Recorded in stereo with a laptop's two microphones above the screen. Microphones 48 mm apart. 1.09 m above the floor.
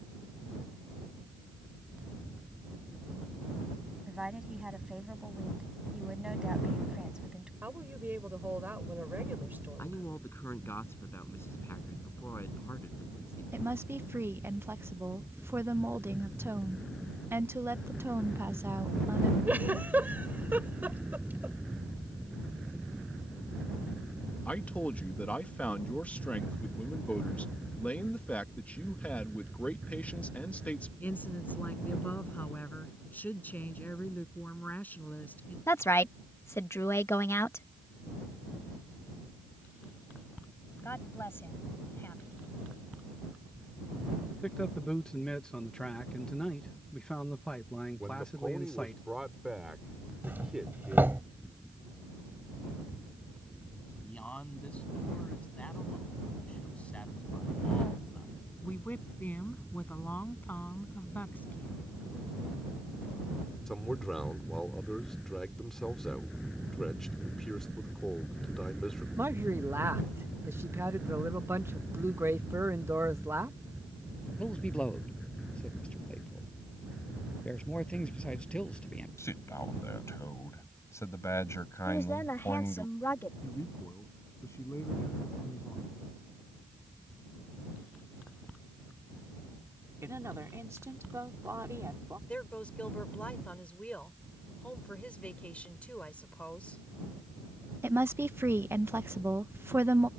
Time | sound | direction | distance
4.1 | a woman speaking | 15° right (ahead or behind) | ?
7.6 | a woman speaking | 40° right (ahead or behind) | ?
9.8 | a man speaking | 55° left (ahead or behind) | ?
13.5 | a woman speaking | 55° right (ahead or behind) | ?
19.4 | a giggle | 45° right (ahead or behind) | ?
24.4 | a man speaking | 30° left (ahead or behind) | ?
31.0 | a woman speaking | 35° left (ahead or behind) | ?
35.7 | a woman speaking | 65° left (ahead or behind) | ?
40.8 | a woman speaking | 50° left (ahead or behind) | ?
44.3 | a man speaking | 20° left (ahead or behind) | ?
48.0 | a man speaking | 10° right (ahead or behind) | ?
50.2 | a doorbell | 40° right (ahead or behind) | ?
54.0 | a man speaking | 25° left (ahead or behind) | ?
58.6 | a woman speaking | 40° left (ahead or behind) | ?
63.7 | a man speaking | 10° left (ahead or behind) | ?
69.2 | a man speaking | 60° right (ahead or behind) | ?
74.4 | a man speaking | 20° left (ahead or behind) | ?
79.2 | a man speaking | 75° left (ahead or behind) | ?
81.9 | a woman speaking | 55° left (ahead or behind) | ?
83.4 | a man speaking | 75° left (ahead or behind) | ?
90.0 | a woman speaking | 80° right | ?
92.3 | a woman speaking | 30° left (ahead or behind) | ?
97.8 | a woman speaking | 55° right (ahead or behind) | ?